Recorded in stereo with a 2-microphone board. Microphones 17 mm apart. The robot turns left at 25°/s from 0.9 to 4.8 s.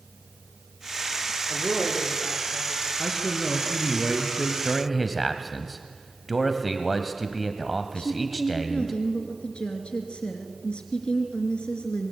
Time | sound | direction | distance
1.5 | a woman speaking | 25° left | 4.5 m
3.0 | a man speaking | 15° right | 3.5 m
4.7 | a man speaking | 10° right (ahead or behind) | 1.5 m
8.0 | a woman speaking | 70° left (ahead or behind) | 3.5 m